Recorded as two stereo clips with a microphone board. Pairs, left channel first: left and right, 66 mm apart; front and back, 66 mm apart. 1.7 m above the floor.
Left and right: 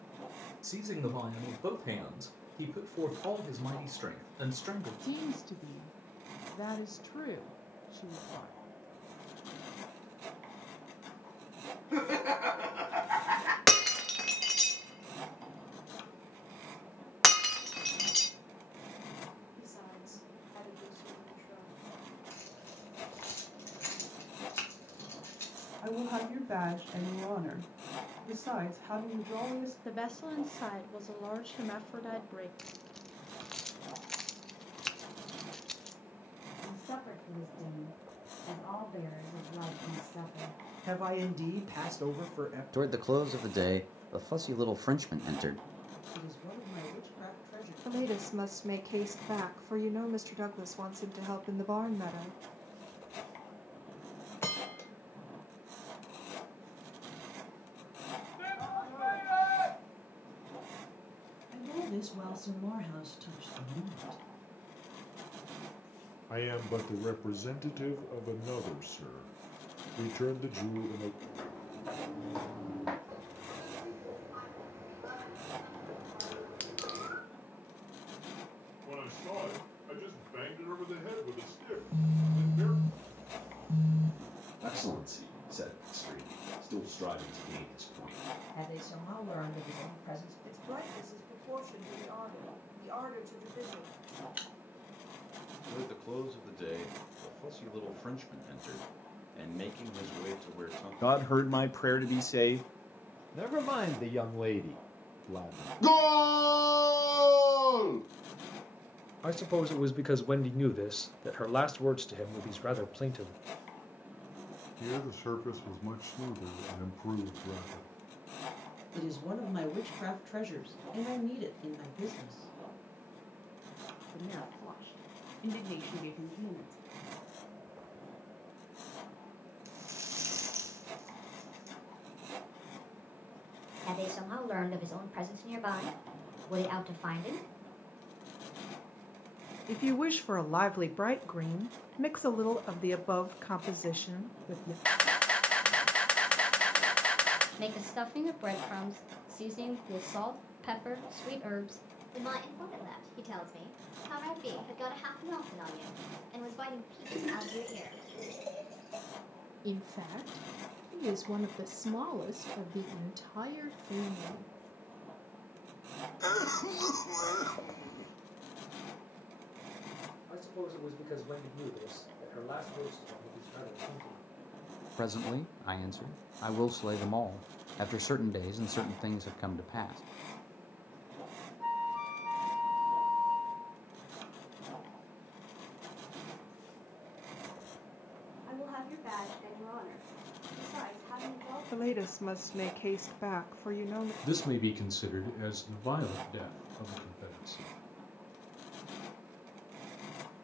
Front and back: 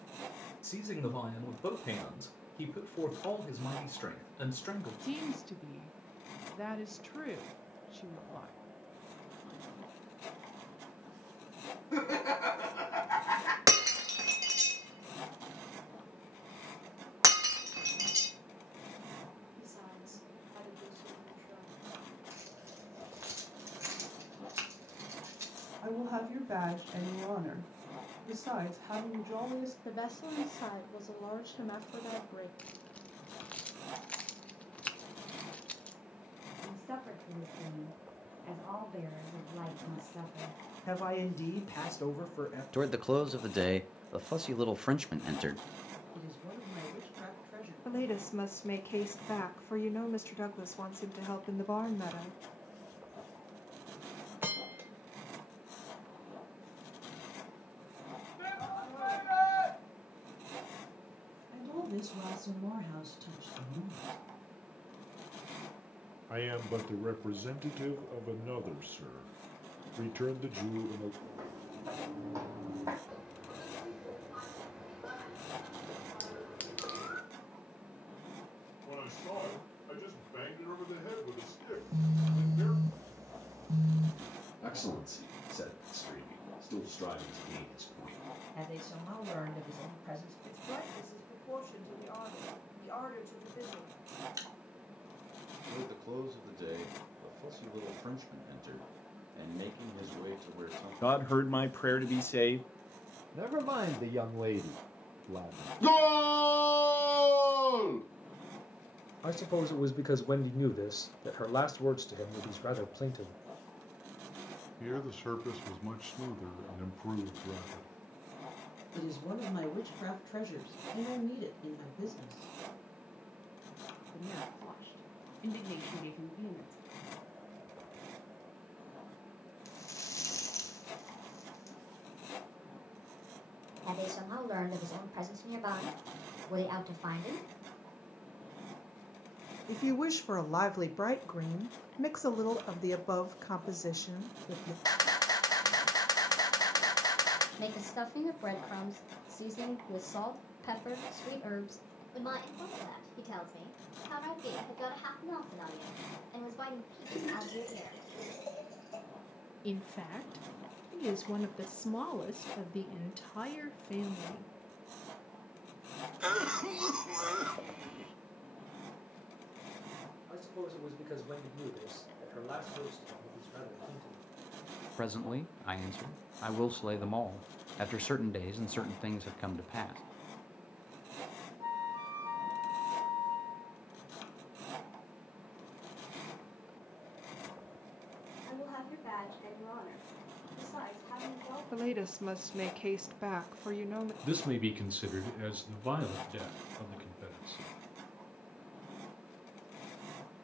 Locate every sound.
0.6 s a man speaking: 50° right, 1.8 m
5.0 s a woman speaking: 85° left, 0.6 m
11.9 s laughter: 30° right, 2.5 m
13.7 s breaking glass: 175° left, 1.6 m
19.6 s a woman speaking: 135° left, 3 m
22.3 s keys jangling: 135° left, 2 m
25.8 s a woman speaking: 140° right, 1.4 m
29.9 s a woman speaking: 10° left, 1.0 m
32.6 s keys jangling: 20° left, 0.6 m
36.6 s a woman speaking: 100° left, 1.4 m
40.9 s a man speaking: 50° right, 1.2 m
42.7 s a man speaking: 100° right, 0.6 m
46.1 s a woman speaking: 110° left, 1.7 m
47.9 s a woman speaking: 55° right, 1.0 m
54.4 s a bell: 130° left, 1.0 m
58.4 s a shout: 35° left, 1.7 m
61.5 s a woman speaking: 175° right, 2.5 m
66.3 s a man speaking: 125° left, 1.0 m
71.2 s footsteps: 160° left, 3 m; by 73.0 s 175° left, 2.5 m
73.1 s a bird: 100° right, 1.6 m
76.2 s a clink: 45° left, 0.7 m
78.8 s a man speaking: 25° right, 3.5 m
81.7 s a phone buzzing: 145° right, 1.0 m
84.6 s a man speaking: 25° right, 2 m
88.5 s a woman speaking: 75° left, 2.5 m
90.5 s a woman speaking: 50° right, 2.5 m
94.1 s a camera shutter: 155° right, 1.4 m
95.7 s a man speaking: 170° left, 1.5 m
101.0 s a man speaking: 50° left, 0.6 m
103.3 s a man speaking: 170° left, 0.7 m
105.8 s a shout: 55° left, 1.0 m
109.2 s a man speaking: 10° left, 0.7 m
114.8 s a man speaking: 80° left, 0.9 m
118.9 s a woman speaking: straight ahead, 2.5 m
124.1 s a woman speaking: 45° left, 1.1 m
129.7 s a rattle: 40° right, 0.8 m
133.8 s a woman speaking: 155° right, 1.5 m
139.7 s a woman speaking: 25° left, 0.7 m
144.8 s a camera shutter: 15° left, 0.6 m
147.6 s a woman speaking: 20° right, 1.0 m
152.1 s a woman speaking: 5° left, 3 m
157.1 s a splash: 10° left, 3 m
159.6 s a woman speaking: 75° right, 0.8 m
166.2 s a cough: 105° left, 0.8 m
170.3 s a man speaking: 85° left, 2 m
175.0 s a man speaking: 70° left, 0.6 m
181.6 s a flute: 170° right, 1.7 m
188.5 s a woman speaking: 30° right, 3.5 m
191.7 s a woman speaking: 115° left, 0.6 m
194.2 s a man speaking: 110° left, 1.0 m